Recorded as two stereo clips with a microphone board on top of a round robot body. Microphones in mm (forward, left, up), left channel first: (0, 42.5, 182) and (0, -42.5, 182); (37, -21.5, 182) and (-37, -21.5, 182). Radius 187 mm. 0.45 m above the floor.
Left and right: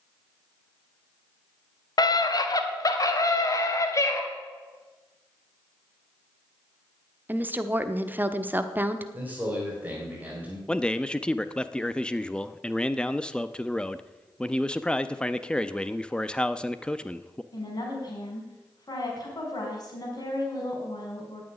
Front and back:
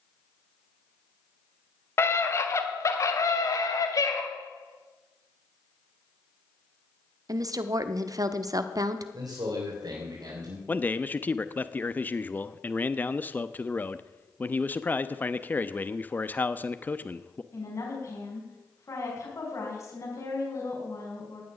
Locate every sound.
2.0 s a scream: 55° left, 1.8 m; by 4.2 s 40° left, 3 m
7.3 s a woman speaking: 155° right, 1.3 m
9.1 s a man speaking: 160° right, 3.5 m
10.7 s a man speaking: 25° left, 0.9 m
17.5 s a woman speaking: 50° left, 5 m